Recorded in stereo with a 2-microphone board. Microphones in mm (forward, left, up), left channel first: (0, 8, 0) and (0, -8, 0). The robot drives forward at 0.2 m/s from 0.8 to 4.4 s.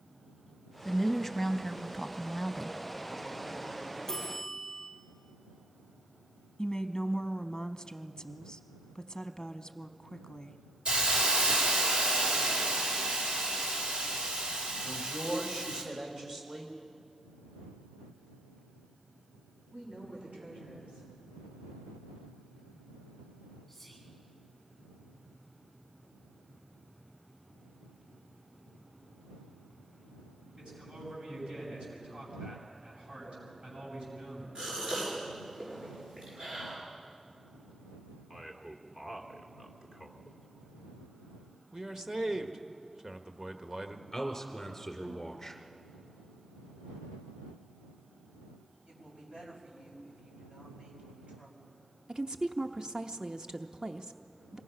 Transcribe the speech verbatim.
The Nooners round her were talking loudly. He made no more remonstrances, but set about his work quickly. George, she said anxiously. We know where the treasure is. See. It's come over me again as we talk that, at heart, I've always known. I hope I am not the culprit. We are saved, shouted the boy, delighted. Alice glanced at her watch. It will be better for you if you do not make any trouble. I can speak more precisely as to the place, but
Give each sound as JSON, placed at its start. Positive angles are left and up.
{"t": 0.8, "sound": "a woman speaking", "side_deg": 15, "distance_m": 1.1}
{"t": 4.1, "sound": "a bell", "side_deg": 15, "distance_m": 3.5}
{"t": 6.6, "sound": "a woman speaking", "side_deg": 30, "distance_m": 0.8}
{"t": 10.8, "sound": "a hiss", "side_deg": -75, "distance_m": 2.5}
{"t": 14.8, "sound": "a man speaking", "side_deg": -30, "distance_m": 3.5}
{"t": 19.7, "sound": "a woman speaking", "side_deg": -80, "distance_m": 7.0}
{"t": 23.7, "sound": "whispering", "side_deg": 0, "distance_m": 9.0}
{"t": 30.6, "sound": "a man speaking", "side_deg": -65, "distance_m": 7.5}
{"t": 34.5, "sound": "a gasp", "side_deg": -50, "distance_m": 8.0}
{"t": 38.3, "sound": "a man speaking", "side_deg": -35, "distance_m": 2.5}
{"t": 41.7, "sound": "a man speaking", "side_deg": -25, "distance_m": 1.3}
{"t": 44.1, "sound": "a man speaking", "side_deg": 15, "distance_m": 2.5}
{"t": 48.9, "sound": "a woman speaking", "side_deg": -65, "distance_m": 4.5}
{"t": 52.1, "sound": "a woman speaking", "side_deg": -40, "distance_m": 0.7}